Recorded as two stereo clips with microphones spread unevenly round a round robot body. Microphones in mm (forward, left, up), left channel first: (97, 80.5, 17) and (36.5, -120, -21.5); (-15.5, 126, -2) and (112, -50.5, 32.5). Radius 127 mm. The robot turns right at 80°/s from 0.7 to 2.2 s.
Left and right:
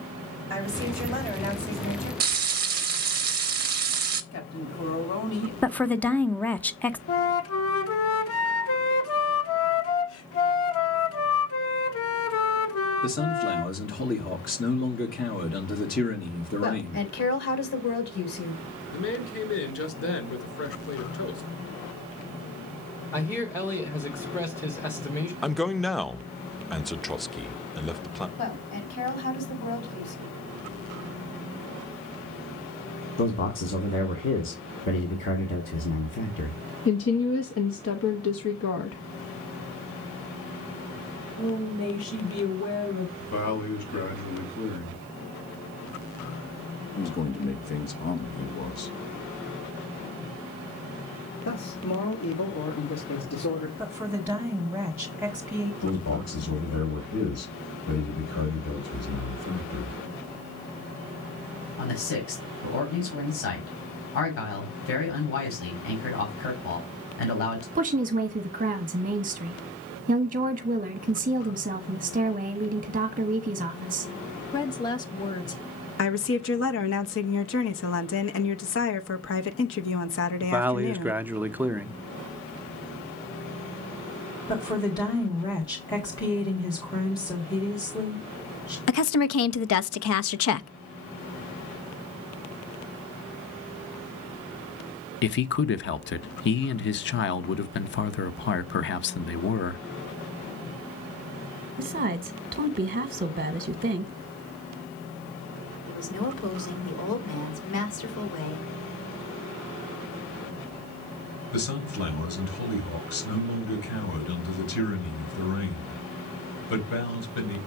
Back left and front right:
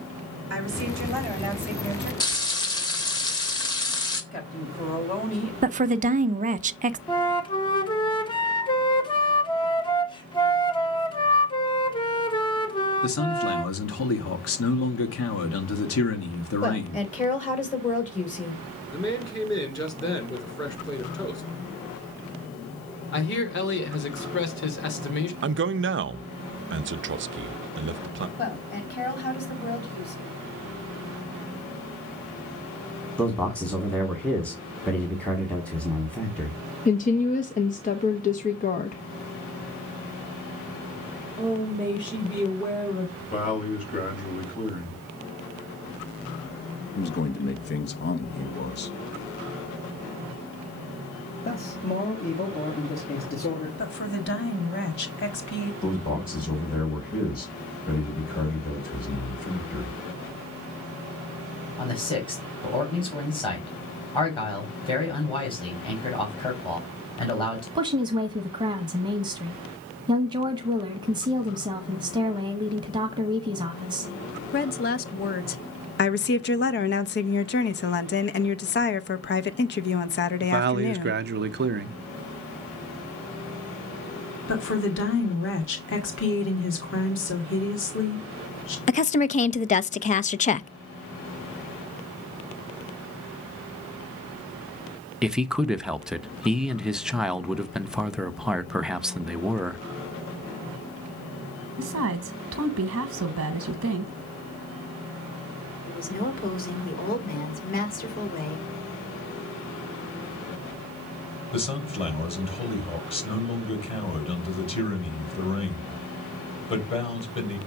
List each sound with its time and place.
0.5 s a woman speaking: 45° right, 5.5 m; by 2.1 s 70° left, 5.5 m
2.2 s frying: 160° right, 0.6 m
4.3 s a woman speaking: 70° left, 4.5 m
5.6 s a woman speaking: 20° right, 0.5 m
7.1 s a flute: 65° left, 1.2 m
13.0 s a man speaking: 135° left, 1.3 m
16.6 s a woman speaking: 70° left, 3.5 m
18.9 s a man speaking: 55° left, 3.5 m
23.1 s a man speaking: 155° left, 1.4 m
25.4 s a man speaking: 25° right, 0.6 m
28.4 s a woman speaking: 85° left, 6 m
33.2 s a man speaking: 45° left, 1.7 m
36.9 s a woman speaking: 95° left, 0.8 m
41.4 s a woman speaking: 60° left, 4 m
43.2 s a man speaking: 75° left, 4 m
47.0 s a man speaking: 125° left, 0.9 m
51.5 s a man speaking: 85° left, 2.0 m
53.8 s a woman speaking: 170° left, 1.4 m
55.8 s a man speaking: 80° left, 5.5 m
61.8 s a man speaking: 60° left, 3 m
67.8 s a woman speaking: 130° right, 0.8 m
74.5 s a woman speaking: 150° left, 0.6 m
76.0 s a woman speaking: 110° left, 0.7 m
80.4 s a man speaking: 45° right, 0.5 m
84.5 s a woman speaking: 150° left, 1.5 m
88.9 s a woman speaking: 80° left, 0.5 m
95.2 s a man speaking: 40° left, 0.7 m
101.8 s a woman speaking: 80° right, 0.9 m
105.9 s a woman speaking: 80° left, 2.5 m
111.5 s a man speaking: 65° left, 3 m